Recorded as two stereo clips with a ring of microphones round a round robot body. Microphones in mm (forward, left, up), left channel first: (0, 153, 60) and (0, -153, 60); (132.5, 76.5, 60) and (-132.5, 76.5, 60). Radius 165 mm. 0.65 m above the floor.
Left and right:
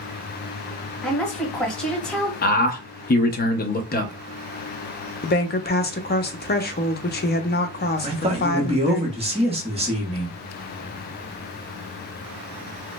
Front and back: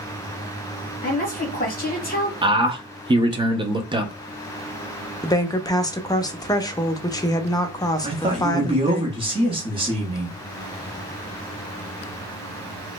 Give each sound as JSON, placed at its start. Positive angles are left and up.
{"t": 1.0, "sound": "a woman speaking", "azimuth_deg": 5, "distance_m": 1.2}
{"t": 2.4, "sound": "a man speaking", "azimuth_deg": 120, "distance_m": 0.5}
{"t": 5.2, "sound": "a woman speaking", "azimuth_deg": 65, "distance_m": 0.6}
{"t": 8.0, "sound": "a man speaking", "azimuth_deg": -135, "distance_m": 1.1}